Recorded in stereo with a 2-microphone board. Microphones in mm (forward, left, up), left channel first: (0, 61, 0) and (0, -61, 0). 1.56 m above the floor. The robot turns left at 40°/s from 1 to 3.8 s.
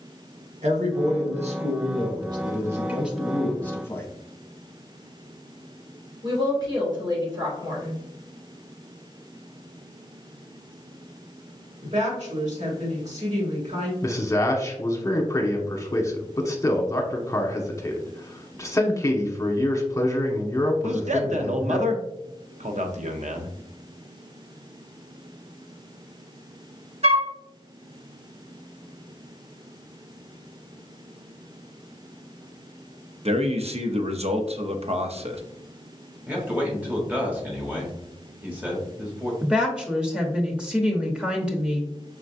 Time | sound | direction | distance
0.6 | a man speaking | 90° right | 1.1 m
6.2 | a woman speaking | 35° right (ahead or behind) | 2.5 m
11.8 | a woman speaking | 75° right (ahead or behind) | 2.5 m
14.0 | a man speaking | 25° left (ahead or behind) | 1.0 m
20.8 | a man speaking | 75° right (ahead or behind) | 0.7 m
27.0 | a flute | 60° right (ahead or behind) | 2.5 m
33.2 | a man speaking | 55° right (ahead or behind) | 0.7 m
36.3 | a man speaking | 15° right (ahead or behind) | 1.8 m
39.4 | a woman speaking | 10° right (ahead or behind) | 0.9 m